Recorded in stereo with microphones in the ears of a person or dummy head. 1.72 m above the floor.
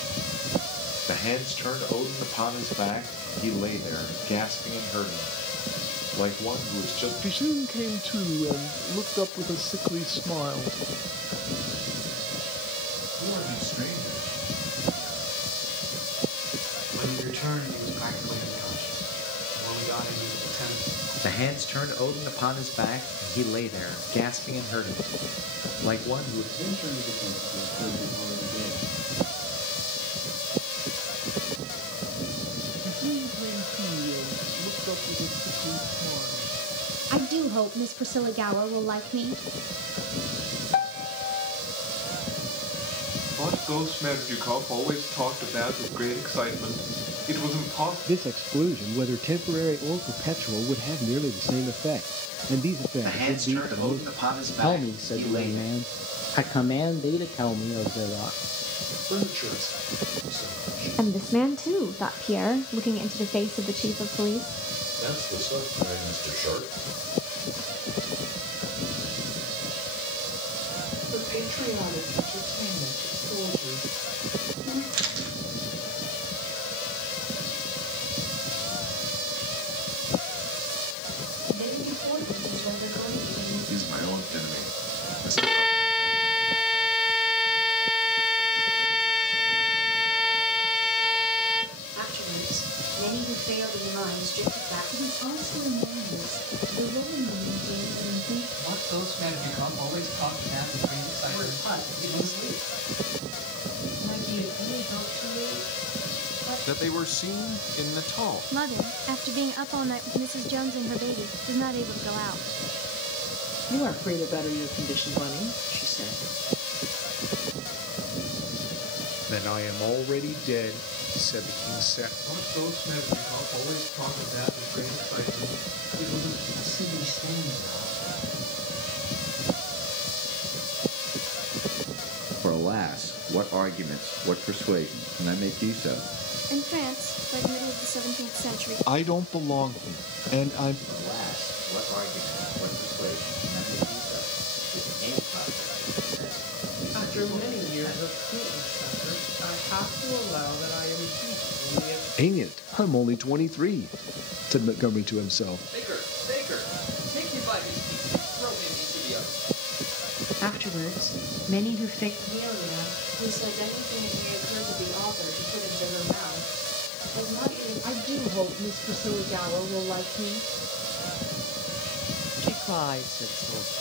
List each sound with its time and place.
1.1 s a man speaking: 30° left (ahead or behind), 2.5 m
7.2 s a man speaking: centre (ahead or behind), 0.8 m
13.2 s a man speaking: 65° right (ahead or behind), 6.5 m
17.0 s a man speaking: 85° right, 6.5 m
21.2 s a man speaking: 50° left (ahead or behind), 2 m
26.5 s a man speaking: 25° right (ahead or behind), 4 m
32.8 s a man speaking: 50° right (ahead or behind), 0.9 m
37.1 s a woman speaking: 80° right, 0.9 m
40.7 s a piano: 45° left (ahead or behind), 0.8 m
43.3 s a man speaking: 5° right (ahead or behind), 3 m
48.1 s a man speaking: 15° right (ahead or behind), 0.5 m
53.0 s a man speaking: 70° right (ahead or behind), 8 m
54.6 s a man speaking: 25° left (ahead or behind), 0.9 m
59.1 s a man speaking: 30° right (ahead or behind), 5 m
61.0 s a woman speaking: 5° left (ahead or behind), 0.8 m
65.0 s a man speaking: 40° right (ahead or behind), 6.5 m
71.1 s a woman speaking: 30° right (ahead or behind), 5.5 m
74.9 s a camera shutter: 75° right (ahead or behind), 3.5 m
81.5 s a woman speaking: 85° right, 7 m
83.7 s a man speaking: 80° right, 3.5 m
85.4 s a violin: centre (ahead or behind), 0.6 m
92.0 s a woman speaking: 80° right, 7 m
94.9 s a woman speaking: 55° right (ahead or behind), 3.5 m
98.6 s a man speaking: 45° right (ahead or behind), 9 m
101.3 s a man speaking: 80° right, 8 m
104.0 s a woman speaking: 65° right (ahead or behind), 7.5 m
106.7 s a man speaking: 75° left (ahead or behind), 1.2 m
108.5 s a woman speaking: 60° right (ahead or behind), 0.6 m
113.7 s a woman speaking: 15° left (ahead or behind), 2.5 m
119.3 s a man speaking: 55° left (ahead or behind), 1.1 m
122.2 s a man speaking: 65° right (ahead or behind), 6 m
126.6 s a man speaking: 70° right (ahead or behind), 4.5 m
132.4 s a man speaking: 45° right (ahead or behind), 0.8 m
136.5 s a woman speaking: 40° right (ahead or behind), 0.9 m
138.9 s a man speaking: 35° left (ahead or behind), 0.8 m
140.9 s a man speaking: 75° right (ahead or behind), 6.5 m
146.9 s a woman speaking: 45° left (ahead or behind), 3 m
152.2 s a man speaking: 45° left (ahead or behind), 0.6 m
155.7 s a man speaking: 70° right (ahead or behind), 5.5 m
160.4 s a woman speaking: 15° left (ahead or behind), 2 m
162.2 s a woman speaking: 45° right (ahead or behind), 5 m
167.8 s a woman speaking: 15° right (ahead or behind), 2 m
172.4 s a man speaking: 35° left (ahead or behind), 0.6 m